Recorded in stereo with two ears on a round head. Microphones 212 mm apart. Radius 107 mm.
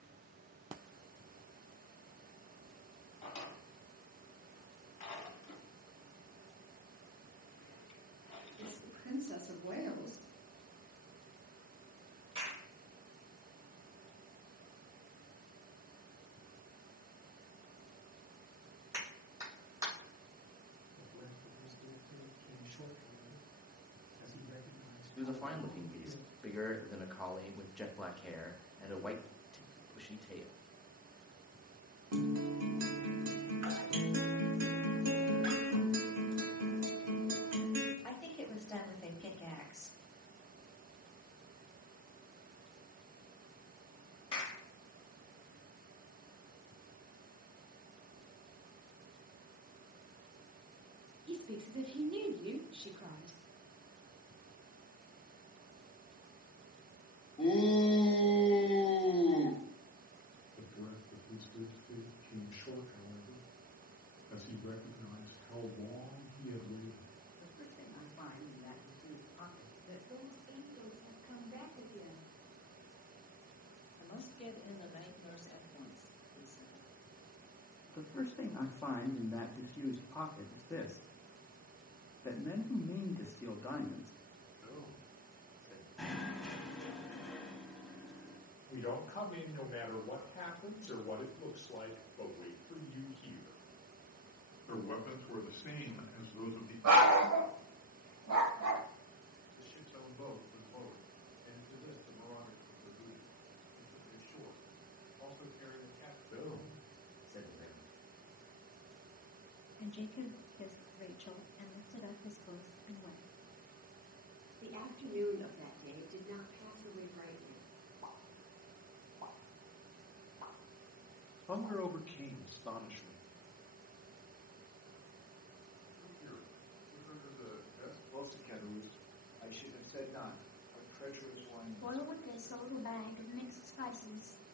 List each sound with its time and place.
3.2 s a drawer: 30° left (ahead or behind), 1.5 m
8.6 s a woman speaking: 35° right (ahead or behind), 1.3 m
12.3 s a clap: 25° right (ahead or behind), 1.8 m
18.9 s a clap: 15° right (ahead or behind), 2 m
21.0 s a man speaking: 65° right (ahead or behind), 1.7 m
25.1 s a man speaking: centre (ahead or behind), 0.6 m
32.1 s a guitar: 65° right (ahead or behind), 0.9 m
38.0 s a woman speaking: 10° left (ahead or behind), 0.9 m
44.3 s a clap: 20° left (ahead or behind), 0.8 m
51.3 s a woman speaking: 20° right (ahead or behind), 0.6 m
57.4 s a shout: 20° left (ahead or behind), 0.9 m
60.6 s a man speaking: 20° left (ahead or behind), 1.1 m
67.3 s a man speaking: 30° left (ahead or behind), 1.1 m
70.1 s a woman speaking: 15° right (ahead or behind), 2 m
74.0 s a woman speaking: 25° left (ahead or behind), 0.6 m
77.9 s a man speaking: 10° left (ahead or behind), 0.6 m
84.6 s a man speaking: 5° right (ahead or behind), 0.9 m
86.0 s knocking: 5° left (ahead or behind), 0.8 m
88.7 s a man speaking: 30° left (ahead or behind), 1.7 m
94.7 s a man speaking: 35° left (ahead or behind), 1.1 m
96.8 s a dog barking: 65° right (ahead or behind), 0.8 m
99.6 s a man speaking: 15° left (ahead or behind), 1.0 m
106.3 s a man speaking: 15° left (ahead or behind), 1.2 m
109.8 s a woman speaking: 30° left (ahead or behind), 0.6 m
114.6 s a woman speaking: 40° right (ahead or behind), 0.7 m
118.0 s a pop: 45° right (ahead or behind), 1.7 m
121.5 s a man speaking: 5° left (ahead or behind), 0.7 m
126.0 s a man speaking: 15° left (ahead or behind), 2.0 m
128.1 s a man speaking: 10° left (ahead or behind), 1.3 m
131.8 s a woman speaking: 40° left (ahead or behind), 0.8 m